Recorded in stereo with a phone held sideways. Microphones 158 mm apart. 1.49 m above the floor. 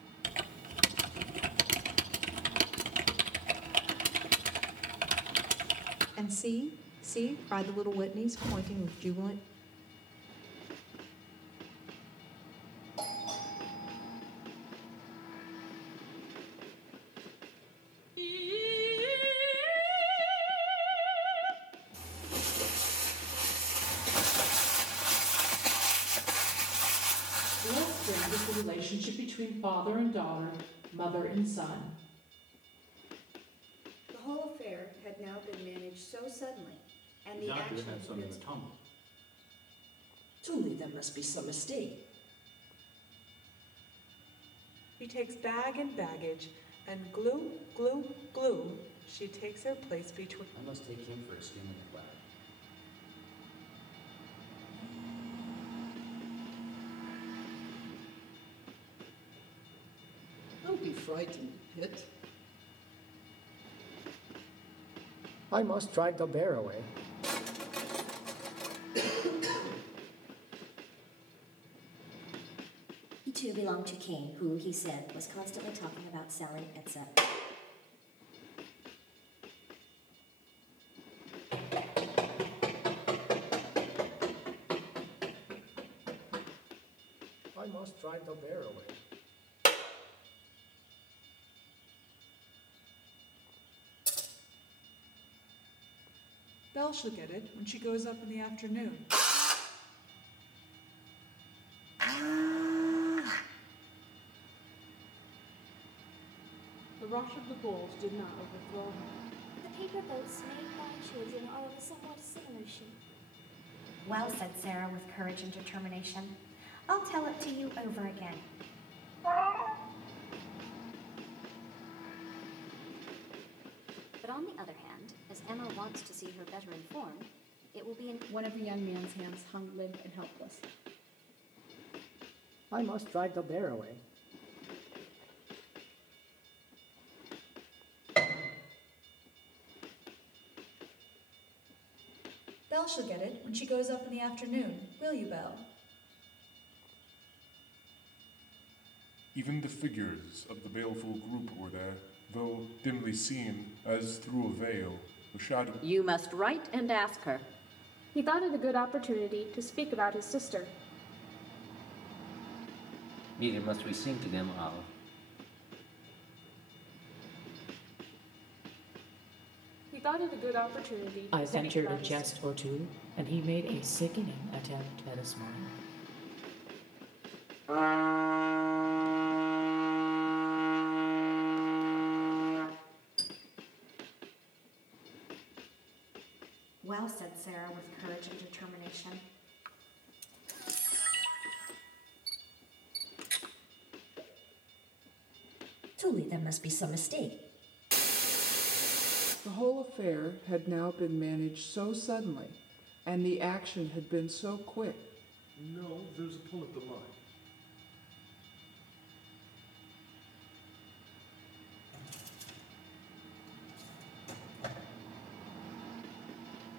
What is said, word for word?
And see, see, by the little Whitneys pointing with jubilant. Blessed is the relationship between father and daughter, mother and son. The whole affair had now been managed so suddenly, and the, the action had some in the tumble. Truly, there must be some mistake. He takes bag and baggage, and glue, glue, glue, she takes her place between. I must take him for a skin in the flag. Don't be frightened, Pitt. I must drive the bear away. He too belonged to Cain, who, he said, was constantly talking about selling, et cetera. I must drive the bear away. Belle shall get it when she goes up in the afternoon. The rush of the bulls did not overthrow her. The paper boats made by children are of a somewhat similar shape. Well, said Sarah with courage and determination. I'll tell it to you over again. But on the other hand, as Emma wants to see her better informed, it will be in one of the young man's hands hung limp and helpless. I must drive the bear away. Belle shall get it when she goes up in the afternoon. Will you, Belle? Even the figures of the baleful group were there, though dimly seen, as through a veil, a shadow. You must write and ask her. He thought it a good opportunity to speak about his sister. Neither must we sing to them of. He thought it a good opportunity I to ventured a jest or two, and he made a sickening attempt at a smile. Well, said Sarah with courage and determination. Truly, there must be some mistake. The whole affair had now been managed so suddenly, and the action had been so quick. No, there's a pull at the line.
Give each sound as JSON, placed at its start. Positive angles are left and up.
{"t": 0.2, "sound": "typing on a keyboard", "side_deg": -60, "distance_m": 0.5}
{"t": 6.2, "sound": "a woman speaking", "side_deg": 0, "distance_m": 1.0}
{"t": 8.4, "sound": "a thud", "side_deg": -25, "distance_m": 1.2}
{"t": 13.0, "sound": "a doorbell", "side_deg": 45, "distance_m": 7.0}
{"t": 18.2, "sound": "singing", "side_deg": -25, "distance_m": 0.8}
{"t": 21.9, "sound": "crumpling", "side_deg": -40, "distance_m": 3.0}
{"t": 23.8, "sound": "crumpling", "side_deg": -5, "distance_m": 0.9}
{"t": 27.6, "sound": "a woman speaking", "side_deg": -40, "distance_m": 6.0}
{"t": 34.1, "sound": "a woman speaking", "side_deg": 0, "distance_m": 6.0}
{"t": 37.4, "sound": "a man speaking", "side_deg": -30, "distance_m": 3.5}
{"t": 40.4, "sound": "a woman speaking", "side_deg": -45, "distance_m": 5.0}
{"t": 45.0, "sound": "a woman speaking", "side_deg": 80, "distance_m": 1.5}
{"t": 50.5, "sound": "a man speaking", "side_deg": -40, "distance_m": 7.5}
{"t": 54.7, "sound": "a phone buzzing", "side_deg": -30, "distance_m": 1.9}
{"t": 60.6, "sound": "a woman speaking", "side_deg": -35, "distance_m": 2.5}
{"t": 65.5, "sound": "a man speaking", "side_deg": -30, "distance_m": 0.7}
{"t": 67.2, "sound": "a drawer", "side_deg": 5, "distance_m": 0.9}
{"t": 68.9, "sound": "a cough", "side_deg": -30, "distance_m": 9.0}
{"t": 73.3, "sound": "a woman speaking", "side_deg": 45, "distance_m": 3.5}
{"t": 77.2, "sound": "a clap", "side_deg": 55, "distance_m": 3.0}
{"t": 81.5, "sound": "running footsteps", "side_deg": 45, "distance_m": 5.0}
{"t": 87.5, "sound": "a man speaking", "side_deg": -35, "distance_m": 2.0}
{"t": 89.7, "sound": "a clap", "side_deg": 55, "distance_m": 1.2}
{"t": 94.1, "sound": "scissors", "side_deg": 30, "distance_m": 4.0}
{"t": 96.7, "sound": "a woman speaking", "side_deg": 75, "distance_m": 1.3}
{"t": 99.1, "sound": "a drill", "side_deg": -5, "distance_m": 1.2}
{"t": 102.0, "sound": "a blender", "side_deg": -20, "distance_m": 0.9}
{"t": 107.0, "sound": "a woman speaking", "side_deg": 40, "distance_m": 1.9}
{"t": 109.6, "sound": "a woman speaking", "side_deg": -40, "distance_m": 1.5}
{"t": 114.0, "sound": "a woman speaking", "side_deg": -15, "distance_m": 3.5}
{"t": 119.2, "sound": "a cat meowing", "side_deg": 5, "distance_m": 1.1}
{"t": 124.2, "sound": "a woman speaking", "side_deg": -20, "distance_m": 1.2}
{"t": 128.3, "sound": "a woman speaking", "side_deg": -70, "distance_m": 0.8}
{"t": 132.7, "sound": "a man speaking", "side_deg": -25, "distance_m": 0.6}
{"t": 138.2, "sound": "a piano", "side_deg": 5, "distance_m": 2.5}
{"t": 142.7, "sound": "a woman speaking", "side_deg": -70, "distance_m": 2.0}
{"t": 149.3, "sound": "a man speaking", "side_deg": 60, "distance_m": 1.0}
{"t": 155.8, "sound": "a woman speaking", "side_deg": -5, "distance_m": 0.8}
{"t": 158.2, "sound": "a woman speaking", "side_deg": -5, "distance_m": 0.7}
{"t": 163.4, "sound": "a man speaking", "side_deg": 20, "distance_m": 2.5}
{"t": 169.9, "sound": "a woman speaking", "side_deg": -25, "distance_m": 1.3}
{"t": 171.3, "sound": "a woman speaking", "side_deg": -45, "distance_m": 1.1}
{"t": 177.7, "sound": "a trumpet", "side_deg": -5, "distance_m": 1.4}
{"t": 183.2, "sound": "a squeak", "side_deg": -55, "distance_m": 1.0}
{"t": 186.8, "sound": "a woman speaking", "side_deg": -25, "distance_m": 5.0}
{"t": 189.7, "sound": "a camera shutter", "side_deg": -70, "distance_m": 0.7}
{"t": 194.2, "sound": "a pop", "side_deg": -40, "distance_m": 6.0}
{"t": 196.0, "sound": "a woman speaking", "side_deg": -70, "distance_m": 1.2}
{"t": 197.9, "sound": "a hiss", "side_deg": -85, "distance_m": 1.1}
{"t": 199.4, "sound": "a woman speaking", "side_deg": -30, "distance_m": 0.8}
{"t": 205.6, "sound": "a man speaking", "side_deg": 5, "distance_m": 7.0}
{"t": 211.9, "sound": "a drawer", "side_deg": 40, "distance_m": 3.0}